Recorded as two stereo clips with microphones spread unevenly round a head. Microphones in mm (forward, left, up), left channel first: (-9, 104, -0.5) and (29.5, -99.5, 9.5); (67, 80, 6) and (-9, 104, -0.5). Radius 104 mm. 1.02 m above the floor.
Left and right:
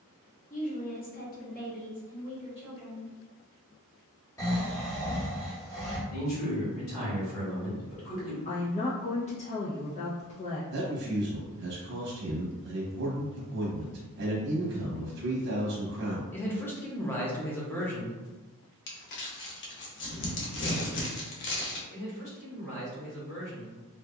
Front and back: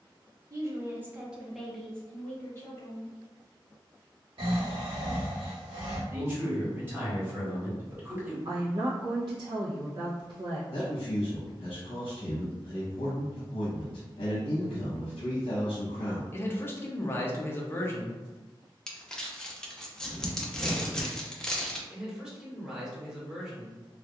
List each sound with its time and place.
0.5 s a woman speaking: 140° left, 0.9 m; by 3.1 s 35° left, 1.3 m
4.4 s snoring: 175° left, 1.1 m
6.1 s a man speaking: 105° left, 1.6 m
8.4 s a woman speaking: 155° left, 0.5 m
10.7 s a man speaking: 40° right, 0.7 m
16.3 s a man speaking: 30° left, 0.5 m
18.9 s crumpling: 65° left, 0.7 m
21.9 s a man speaking: 85° left, 1.6 m